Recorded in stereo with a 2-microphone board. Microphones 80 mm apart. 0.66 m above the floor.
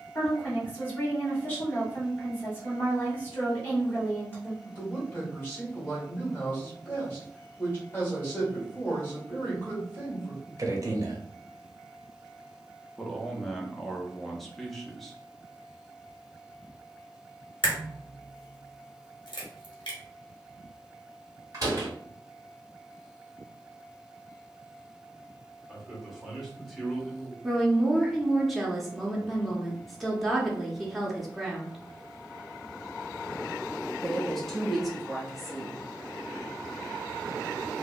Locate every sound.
0.1 s a woman speaking: 25° left (ahead or behind), 2 m
4.7 s a man speaking: 25° left (ahead or behind), 1.9 m
10.6 s a man speaking: 45° right (ahead or behind), 0.8 m
13.0 s a man speaking: centre (ahead or behind), 0.8 m
17.6 s a crack: 75° left (ahead or behind), 1.1 m
21.5 s a door slam: 45° right (ahead or behind), 1.7 m
25.7 s a man speaking: 5° right (ahead or behind), 1.8 m
27.4 s a woman speaking: centre (ahead or behind), 0.8 m
34.0 s a woman speaking: centre (ahead or behind), 0.9 m